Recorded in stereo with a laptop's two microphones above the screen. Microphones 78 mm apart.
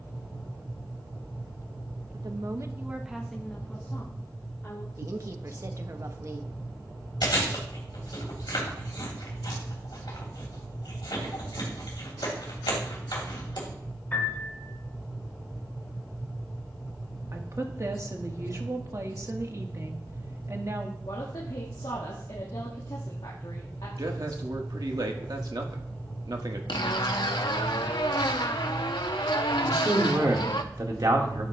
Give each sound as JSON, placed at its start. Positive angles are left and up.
{"t": 2.1, "sound": "a woman speaking", "side_deg": -65, "distance_m": 0.9}
{"t": 5.0, "sound": "a woman speaking", "side_deg": -45, "distance_m": 0.9}
{"t": 7.2, "sound": "chewing", "side_deg": 70, "distance_m": 3.0}
{"t": 14.1, "sound": "a piano", "side_deg": 25, "distance_m": 2.0}
{"t": 17.3, "sound": "a woman speaking", "side_deg": -40, "distance_m": 1.3}
{"t": 21.1, "sound": "a woman speaking", "side_deg": 70, "distance_m": 1.6}
{"t": 24.0, "sound": "a man speaking", "side_deg": -60, "distance_m": 1.4}
{"t": 26.7, "sound": "a zipper", "side_deg": 80, "distance_m": 0.7}
{"t": 29.6, "sound": "a man speaking", "side_deg": -60, "distance_m": 1.6}